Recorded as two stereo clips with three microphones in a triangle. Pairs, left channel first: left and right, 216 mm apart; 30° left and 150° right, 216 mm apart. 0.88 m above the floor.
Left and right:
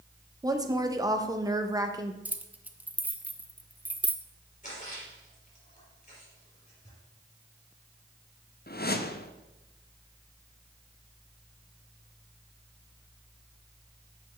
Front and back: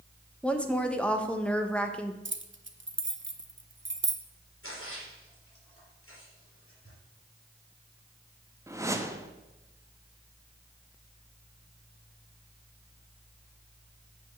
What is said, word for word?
Once more, the awful, nerve-wracking...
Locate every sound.
0.4 s a woman speaking: 50° right, 0.8 m
2.2 s keys jangling: 175° right, 0.7 m
4.6 s a splash: 35° left, 4.5 m
8.7 s a whoosh: 135° left, 0.7 m